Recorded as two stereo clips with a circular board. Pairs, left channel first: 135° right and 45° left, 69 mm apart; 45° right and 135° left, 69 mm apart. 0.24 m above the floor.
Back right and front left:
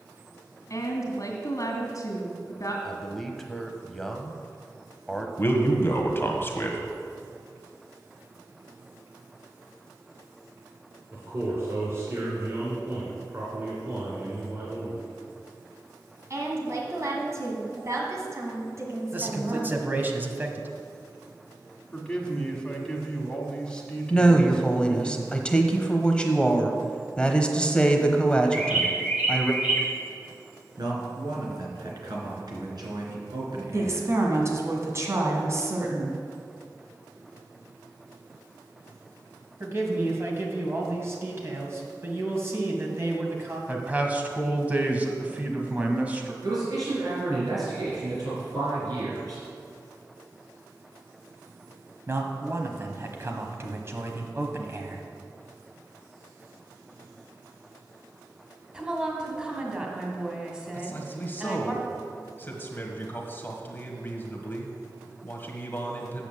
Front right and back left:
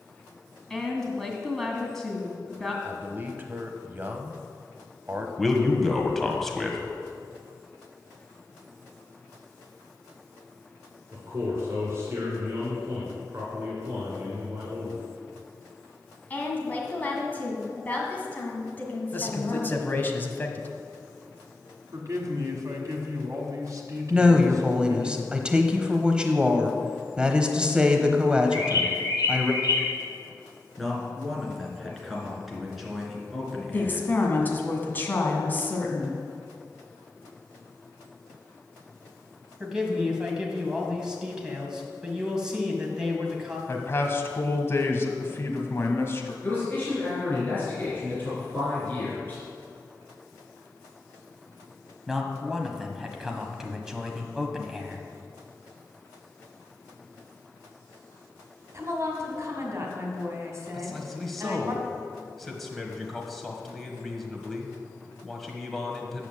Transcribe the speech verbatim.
And, like the latter two, about... I believed her young, art... Will you go, Tom Swift? Of course, I was scared beyond the point of properly applying any of my orders. And, like the latter two, about this time, Dickens... This complete separation is effected. Forgive me if I give you all these details. No, Your Holiness. I take you for what you are. That is to say, the coadjutor. I re- Not one of them had come up to enjoy the open. The experiment is worth a try, I'm certain. Forgive me if I give you all these details, but you will see that they were the cause. I passed whole days at the feet of my mistress. It was issued after an investigation that took five years. Not one of them had come up to enjoy the open air. Come along to the commandant, my boy, I said. Precisely so, said Smerdyakov softly and reasonably, watching Ivan intently.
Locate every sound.
0.7 s a woman speaking: 125° right, 2.5 m
2.8 s a man speaking: 145° left, 1.0 m
5.4 s a man speaking: 125° right, 1.3 m
11.1 s a man speaking: 90° left, 2.5 m
16.3 s a woman speaking: 15° left, 2 m
19.1 s a man speaking: straight ahead, 1.2 m
21.9 s a man speaking: 150° left, 1.5 m
24.1 s a woman speaking: straight behind, 0.9 m
28.5 s a bird: 25° right, 3.5 m
30.8 s a man speaking: 50° left, 2.5 m
33.7 s a woman speaking: 15° left, 1.9 m
39.6 s a man speaking: 65° left, 1.9 m
43.7 s a man speaking: 10° right, 1.2 m
46.4 s a man speaking: 20° left, 3.5 m
52.1 s a man speaking: 55° left, 1.4 m
58.7 s a woman speaking: 120° left, 2 m
60.7 s a man speaking: 130° right, 1.5 m